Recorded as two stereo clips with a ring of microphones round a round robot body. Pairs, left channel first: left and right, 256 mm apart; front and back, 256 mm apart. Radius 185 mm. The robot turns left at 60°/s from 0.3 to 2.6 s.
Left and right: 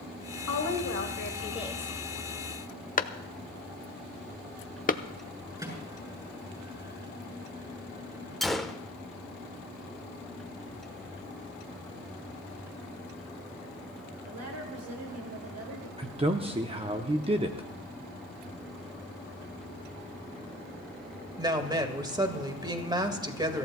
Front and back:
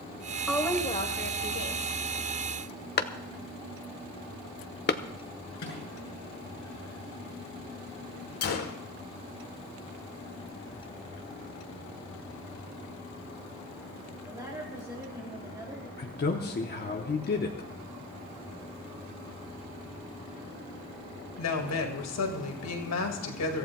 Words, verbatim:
All went well for a few days. I don't see how he did it. Now men were suddenly being massed together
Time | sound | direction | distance
0.5 | a woman speaking | 90° left | 2 m
3.0 | a clap | 40° left | 0.8 m
5.6 | a microwave | 15° right | 7 m
8.4 | a gunshot | straight ahead | 1.2 m
14.3 | a woman speaking | 100° right | 2 m
16.0 | a man speaking | 30° right | 0.9 m
21.4 | a woman speaking | 15° right | 1.9 m